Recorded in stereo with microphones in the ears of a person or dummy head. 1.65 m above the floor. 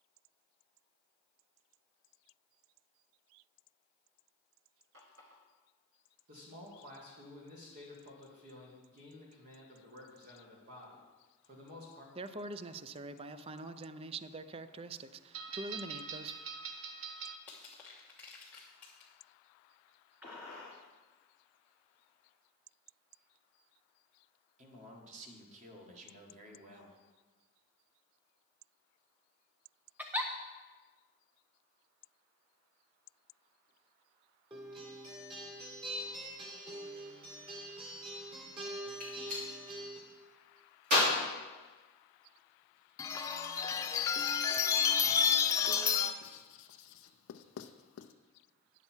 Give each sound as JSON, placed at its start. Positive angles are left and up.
{"t": 4.9, "sound": "a running tap", "side_deg": -65, "distance_m": 2.5}
{"t": 6.3, "sound": "a man speaking", "side_deg": -45, "distance_m": 2.0}
{"t": 12.2, "sound": "a man speaking", "side_deg": -35, "distance_m": 0.6}
{"t": 15.3, "sound": "a bell", "side_deg": -75, "distance_m": 0.7}
{"t": 17.5, "sound": "crushing", "side_deg": 10, "distance_m": 1.0}
{"t": 20.2, "sound": "a gunshot", "side_deg": -10, "distance_m": 2.5}
{"t": 24.6, "sound": "a man speaking", "side_deg": -45, "distance_m": 1.8}
{"t": 30.0, "sound": "a giggle", "side_deg": -5, "distance_m": 0.5}
{"t": 34.5, "sound": "a guitar", "side_deg": -25, "distance_m": 1.9}
{"t": 39.0, "sound": "a gunshot", "side_deg": -50, "distance_m": 3.0}
{"t": 43.0, "sound": "a chime", "side_deg": 20, "distance_m": 0.7}
{"t": 46.2, "sound": "writing", "side_deg": 80, "distance_m": 0.5}